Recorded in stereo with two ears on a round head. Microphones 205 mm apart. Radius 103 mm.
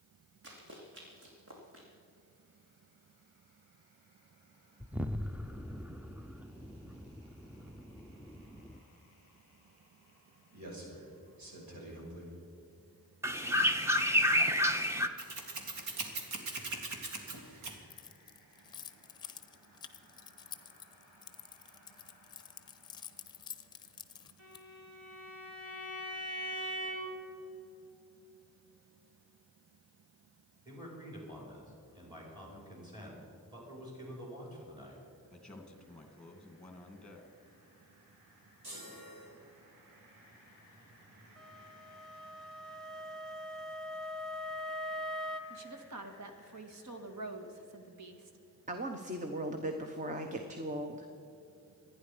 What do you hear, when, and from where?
0.4 s running footsteps: 50° right (ahead or behind), 4 m; by 1.9 s 60° right (ahead or behind), 4.5 m
4.8 s an explosion: 5° right (ahead or behind), 0.5 m
10.5 s a man speaking: 80° right, 6 m
13.2 s a bird: 10° right (ahead or behind), 0.8 m
15.2 s scissors: 80° right, 2 m
17.9 s keys jangling: 20° left (ahead or behind), 0.8 m
24.4 s a violin: 60° right (ahead or behind), 3.5 m
30.6 s a man speaking: 20° right (ahead or behind), 5 m
35.3 s a man speaking: 5° left (ahead or behind), 2.5 m
38.6 s a chime: 75° right (ahead or behind), 7 m
41.4 s a flute: centre (ahead or behind), 0.8 m
45.5 s a woman speaking: 75° right (ahead or behind), 2 m
48.7 s a woman speaking: 30° right (ahead or behind), 1.0 m